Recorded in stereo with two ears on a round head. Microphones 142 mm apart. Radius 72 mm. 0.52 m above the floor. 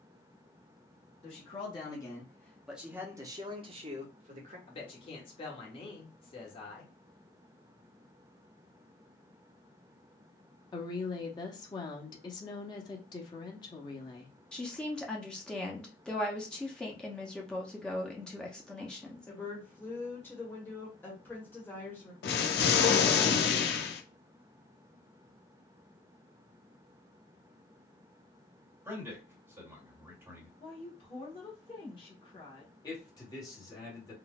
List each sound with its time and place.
1.2 s a man speaking: 40° left (ahead or behind), 1.1 m; by 4.6 s 55° right (ahead or behind), 1.2 m
4.7 s a man speaking: 35° left (ahead or behind), 1.3 m
10.7 s a woman speaking: 25° left (ahead or behind), 0.7 m
14.5 s a woman speaking: 5° left (ahead or behind), 0.8 m
19.3 s a woman speaking: 10° left (ahead or behind), 1.3 m
22.2 s an explosion: 75° left (ahead or behind), 0.6 m
28.9 s a man speaking: 15° right (ahead or behind), 1.7 m
30.6 s a woman speaking: 35° left (ahead or behind), 1.3 m
32.8 s a man speaking: 25° left (ahead or behind), 1.6 m